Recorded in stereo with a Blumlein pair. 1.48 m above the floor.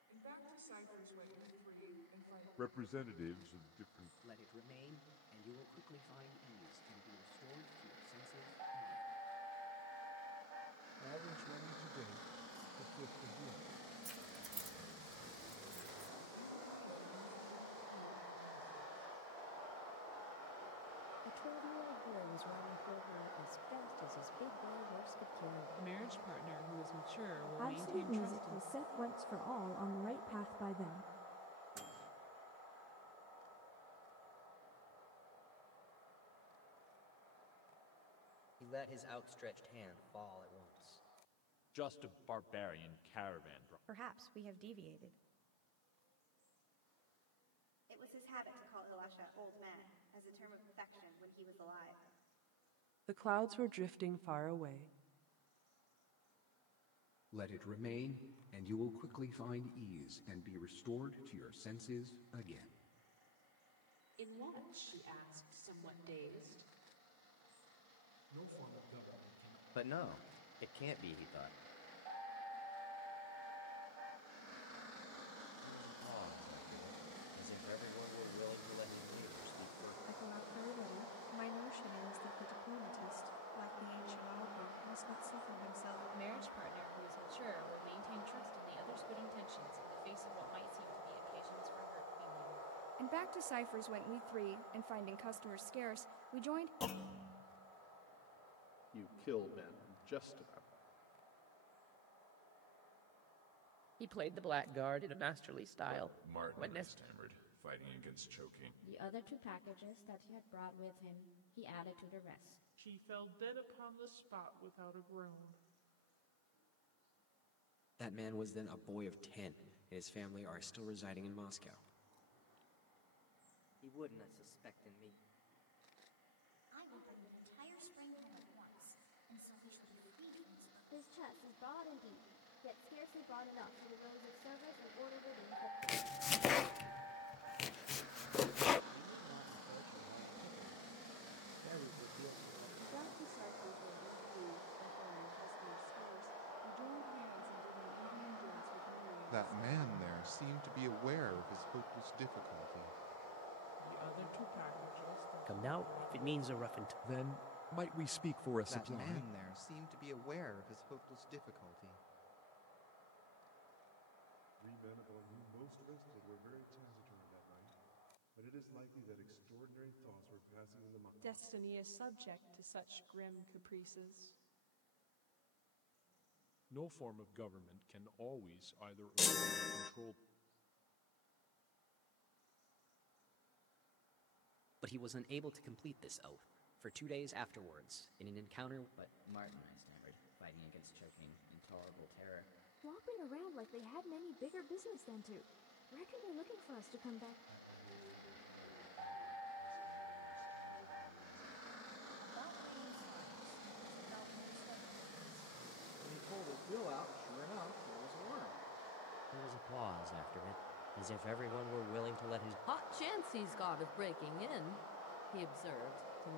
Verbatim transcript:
Representatives of different... Let it remain, and you will quickly find ease and be restored to your senses again. All is ready today, the fifth of June. A twelve-year-old boy was running toward her as fast as his big brown horse could carry. A marriage partner who is mature will Absolute maintain trust. Absolute music was set once for all on the right path by them. He let his outstretched hand fall at once. Just a barbarian caravan driver. Perhaps we have deviated. It was his habit to call Elisha old man, as a term of affection when he was alive. The clouds were drifting far away. Let it remain, and you will quickly find ease and be restored to your senses again. In what? She asked, somewhat dazed. No form of government can... But no, it can't be, he thought. Everyone were willing to let his neighbors speak for him. I cannot very little. My notion is that the diplomatist, like the ancient Oliver, must not suffer himself. A marriage partner who is mature will maintain trust in the other's good intentions in the face of what might seem to be occasions for hurt feeling. And back to ciphers went we three, and finding customers scarce, we joined... You killed Ben, just about. He played the blackguard in a masterly style. Martin when stammered, fighting against choking. The other two packages that he had brought with him, he added to the rest. She fell dead upon the spot without a groan. That man was then a boy of ten, and his family are still residing in Moscow. He wouldn't have suspected me. I will bring the entire spring home at once, and so he shall be freed from his birth. His chest is broad and deep, yet scarcely broad enough for the rows of servers and order relief. Back to cycles were through and found customers scarce, we joined hands and did an Indian dance with Miriam. That man there seemed to be aware of his hopeless difficulty. The other two packages... Come now, if it means a roughened... Then, might we speak for a supply? That man there seemed to be aware of his hopeless difficulty. Three men among whom most rested were very taciturn that night, but it is likely that extraordinary thoughts were passing in the mind. Destiny is subject to such grim caprices. No form of government can always either order or control. But he was unable to complete this oath. For two days afterwards, in an encounter... But Martin, I stammered, fighting against choking, intolerable terror. Flopping around like they hadn't any bigger business than to. Reckon they're looking for us to come back. When he pulled his bill out, sure enough, there was a worm. There was applause after it, as if everyone were willing to let his... Hot chance he's got of breaking in, he observed.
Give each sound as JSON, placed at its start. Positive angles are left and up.
{"t": 0.1, "sound": "a woman speaking", "azimuth_deg": -70, "distance_m": 4.5}
{"t": 2.6, "sound": "a man speaking", "azimuth_deg": 25, "distance_m": 0.9}
{"t": 4.2, "sound": "a man speaking", "azimuth_deg": 25, "distance_m": 2.0}
{"t": 11.0, "sound": "a man speaking", "azimuth_deg": -30, "distance_m": 1.6}
{"t": 14.1, "sound": "keys jangling", "azimuth_deg": -20, "distance_m": 2.5}
{"t": 16.2, "sound": "a woman speaking", "azimuth_deg": -70, "distance_m": 5.0}
{"t": 21.2, "sound": "a woman speaking", "azimuth_deg": 55, "distance_m": 1.0}
{"t": 25.8, "sound": "a woman speaking", "azimuth_deg": 5, "distance_m": 1.8}
{"t": 27.6, "sound": "a woman speaking", "azimuth_deg": -5, "distance_m": 1.1}
{"t": 31.8, "sound": "a microwave", "azimuth_deg": -30, "distance_m": 1.7}
{"t": 38.6, "sound": "a man speaking", "azimuth_deg": 10, "distance_m": 2.5}
{"t": 41.8, "sound": "a man speaking", "azimuth_deg": 35, "distance_m": 1.3}
{"t": 43.9, "sound": "a woman speaking", "azimuth_deg": -30, "distance_m": 1.1}
{"t": 47.9, "sound": "a woman speaking", "azimuth_deg": -70, "distance_m": 4.0}
{"t": 53.1, "sound": "a woman speaking", "azimuth_deg": -40, "distance_m": 0.7}
{"t": 57.3, "sound": "a man speaking", "azimuth_deg": 25, "distance_m": 1.6}
{"t": 64.2, "sound": "a woman speaking", "azimuth_deg": -65, "distance_m": 4.0}
{"t": 68.3, "sound": "a man speaking", "azimuth_deg": -70, "distance_m": 5.0}
{"t": 69.8, "sound": "a man speaking", "azimuth_deg": 60, "distance_m": 1.0}
{"t": 75.6, "sound": "a man speaking", "azimuth_deg": 70, "distance_m": 1.8}
{"t": 80.0, "sound": "a woman speaking", "azimuth_deg": 50, "distance_m": 2.0}
{"t": 86.1, "sound": "a woman speaking", "azimuth_deg": -30, "distance_m": 2.5}
{"t": 93.0, "sound": "a woman speaking", "azimuth_deg": -45, "distance_m": 0.7}
{"t": 96.8, "sound": "a clunk", "azimuth_deg": 20, "distance_m": 2.5}
{"t": 98.9, "sound": "a man speaking", "azimuth_deg": 30, "distance_m": 2.5}
{"t": 104.0, "sound": "a woman speaking", "azimuth_deg": -30, "distance_m": 0.7}
{"t": 105.9, "sound": "a man speaking", "azimuth_deg": -60, "distance_m": 1.9}
{"t": 108.8, "sound": "a woman speaking", "azimuth_deg": 60, "distance_m": 0.9}
{"t": 112.8, "sound": "a woman speaking", "azimuth_deg": -60, "distance_m": 1.2}
{"t": 118.0, "sound": "a man speaking", "azimuth_deg": 15, "distance_m": 1.8}
{"t": 123.8, "sound": "a man speaking", "azimuth_deg": 25, "distance_m": 2.5}
{"t": 126.7, "sound": "a woman speaking", "azimuth_deg": -70, "distance_m": 5.0}
{"t": 130.9, "sound": "a woman speaking", "azimuth_deg": 55, "distance_m": 1.5}
{"t": 135.8, "sound": "chopping", "azimuth_deg": 25, "distance_m": 0.5}
{"t": 138.9, "sound": "a man speaking", "azimuth_deg": -65, "distance_m": 1.2}
{"t": 142.8, "sound": "a woman speaking", "azimuth_deg": -50, "distance_m": 3.0}
{"t": 149.3, "sound": "a man speaking", "azimuth_deg": -55, "distance_m": 0.7}
{"t": 153.8, "sound": "a woman speaking", "azimuth_deg": 60, "distance_m": 2.0}
{"t": 155.5, "sound": "a man speaking", "azimuth_deg": -5, "distance_m": 0.5}
{"t": 157.0, "sound": "a man speaking", "azimuth_deg": 5, "distance_m": 0.6}
{"t": 158.7, "sound": "a man speaking", "azimuth_deg": 15, "distance_m": 1.3}
{"t": 164.6, "sound": "a man speaking", "azimuth_deg": -65, "distance_m": 2.5}
{"t": 171.2, "sound": "a woman speaking", "azimuth_deg": -70, "distance_m": 0.8}
{"t": 176.7, "sound": "a man speaking", "azimuth_deg": 10, "distance_m": 0.8}
{"t": 179.2, "sound": "a chime", "azimuth_deg": 20, "distance_m": 0.7}
{"t": 184.8, "sound": "a man speaking", "azimuth_deg": -20, "distance_m": 0.9}
{"t": 189.0, "sound": "a man speaking", "azimuth_deg": 65, "distance_m": 1.1}
{"t": 192.8, "sound": "a woman speaking", "azimuth_deg": 20, "distance_m": 1.0}
{"t": 197.5, "sound": "a man speaking", "azimuth_deg": -70, "distance_m": 5.0}
{"t": 202.2, "sound": "a woman speaking", "azimuth_deg": -50, "distance_m": 3.5}
{"t": 206.0, "sound": "a man speaking", "azimuth_deg": 20, "distance_m": 2.0}
{"t": 209.3, "sound": "a man speaking", "azimuth_deg": 25, "distance_m": 1.1}
{"t": 212.7, "sound": "a woman speaking", "azimuth_deg": 40, "distance_m": 0.9}